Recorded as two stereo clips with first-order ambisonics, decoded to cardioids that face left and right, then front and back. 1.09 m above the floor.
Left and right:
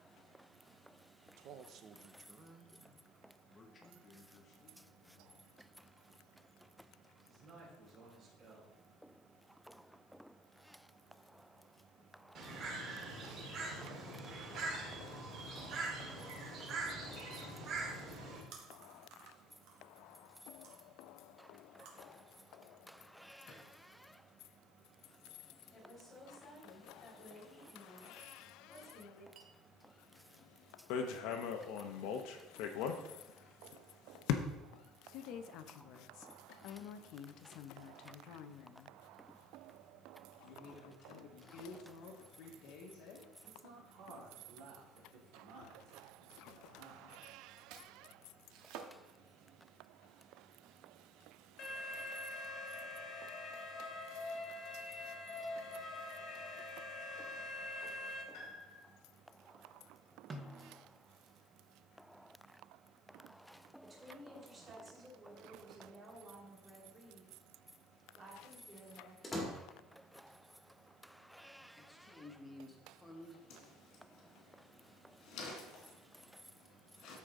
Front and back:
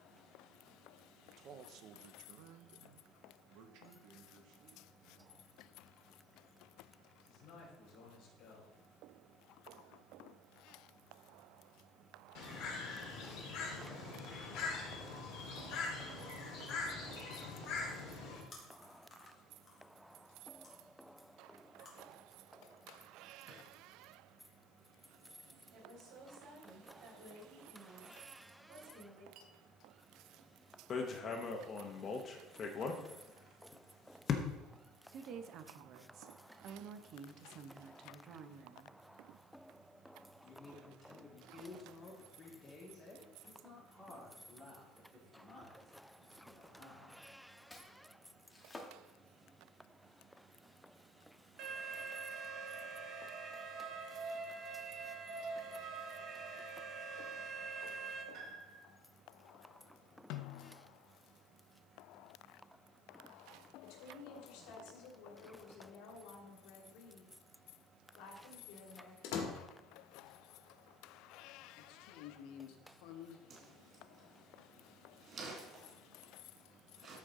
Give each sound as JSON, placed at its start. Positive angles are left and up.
{"t": 1.2, "sound": "a man speaking", "azimuth_deg": -120, "distance_m": 0.8}
{"t": 7.3, "sound": "a man speaking", "azimuth_deg": -30, "distance_m": 4.0}
{"t": 12.3, "sound": "a bird", "azimuth_deg": -35, "distance_m": 4.0}
{"t": 18.5, "sound": "chewing", "azimuth_deg": -70, "distance_m": 1.9}
{"t": 23.5, "sound": "a drawer", "azimuth_deg": 155, "distance_m": 3.5}
{"t": 25.7, "sound": "a woman speaking", "azimuth_deg": 160, "distance_m": 4.0}
{"t": 29.4, "sound": "a clink", "azimuth_deg": -140, "distance_m": 0.8}
{"t": 30.9, "sound": "hammering", "azimuth_deg": 65, "distance_m": 0.8}
{"t": 35.1, "sound": "a woman speaking", "azimuth_deg": 130, "distance_m": 0.8}
{"t": 40.4, "sound": "a man speaking", "azimuth_deg": 70, "distance_m": 1.3}
{"t": 43.5, "sound": "a man speaking", "azimuth_deg": -100, "distance_m": 3.0}
{"t": 47.7, "sound": "chopping", "azimuth_deg": -80, "distance_m": 0.9}
{"t": 51.6, "sound": "an alarm", "azimuth_deg": 135, "distance_m": 1.2}
{"t": 58.3, "sound": "a piano", "azimuth_deg": 130, "distance_m": 3.0}
{"t": 60.3, "sound": "a snare drum", "azimuth_deg": -20, "distance_m": 0.7}
{"t": 63.8, "sound": "a woman speaking", "azimuth_deg": -15, "distance_m": 2.5}
{"t": 69.2, "sound": "a door slam", "azimuth_deg": 10, "distance_m": 1.5}
{"t": 71.8, "sound": "a man speaking", "azimuth_deg": 5, "distance_m": 1.2}
{"t": 73.5, "sound": "a whoosh", "azimuth_deg": 125, "distance_m": 2.5}